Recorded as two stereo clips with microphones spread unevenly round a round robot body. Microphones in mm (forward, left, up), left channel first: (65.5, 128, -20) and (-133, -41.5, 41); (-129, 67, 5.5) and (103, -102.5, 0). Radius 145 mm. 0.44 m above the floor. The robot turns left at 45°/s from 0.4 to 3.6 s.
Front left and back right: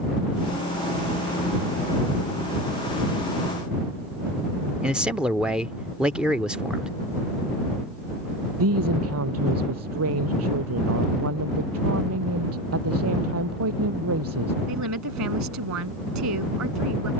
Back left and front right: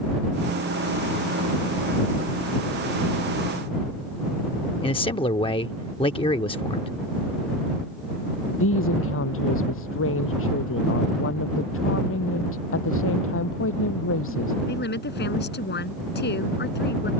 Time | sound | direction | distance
4.8 | a man speaking | 100° left | ?
8.6 | a woman speaking | 170° right | ?
14.7 | a woman speaking | 160° right | ?